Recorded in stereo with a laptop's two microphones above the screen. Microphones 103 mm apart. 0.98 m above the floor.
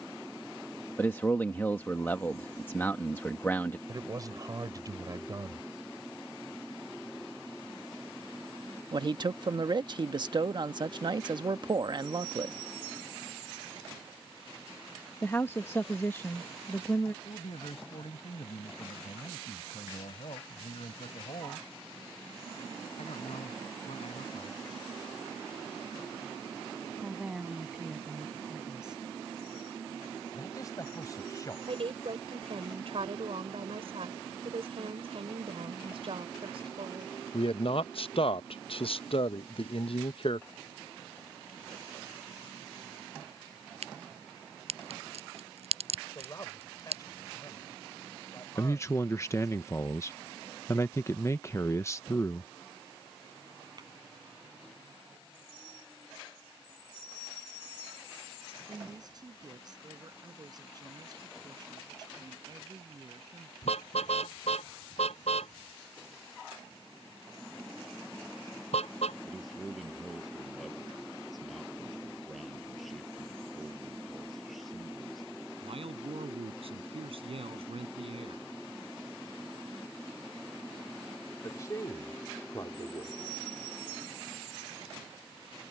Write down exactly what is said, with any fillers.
But its rolling hills were leveled, its mountains were ground. But it wasn't hard to do what I'd done. What he took from the rich, he bestowed on such knights as were poor and luckless. The house of supposition, the glimmer... It would be a very sporting thing if you met them again, if you turned to our help, if we went such a hole. I don't know what you look like. Colbert reappeared in the darkness. What is the house of shop? My eight-legged companion trotted along by my side, with his hands hanging down and his jaw pressed forward. We had not stopped to study the Indian character. A mutual understanding follows, and I think it may carry us through. In these two gifts, there were others of generous proportion which came every year from... But its rolling hills were leveled, its mountains were crowned and shaped into gold and polished symbols. Wild war whoops and fierce yells rent the air. A change, cried the witch.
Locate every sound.
1.0 s a man speaking: 20° left (ahead or behind)
3.9 s a man speaking: 35° right (ahead or behind)
8.9 s a man speaking: 45° right (ahead or behind)
15.2 s a woman speaking: 25° left (ahead or behind)
17.2 s a man speaking: 70° left (ahead or behind)
23.0 s a man speaking: 85° left
27.0 s a woman speaking: 10° right (ahead or behind)
30.3 s a man speaking: 35° left (ahead or behind)
31.7 s a woman speaking: 65° right (ahead or behind)
37.3 s a man speaking: 60° left (ahead or behind)
43.8 s a crack: 80° right
46.1 s a man speaking: 35° left (ahead or behind)
48.6 s a man speaking: 25° left (ahead or behind)
53.8 s tapping: 40° right (ahead or behind)
58.7 s a woman speaking: 40° right (ahead or behind)
63.6 s a car horn: 85° left
69.3 s a man speaking: centre (ahead or behind)
75.6 s a man speaking: 65° right (ahead or behind)
81.4 s a man speaking: 35° left (ahead or behind)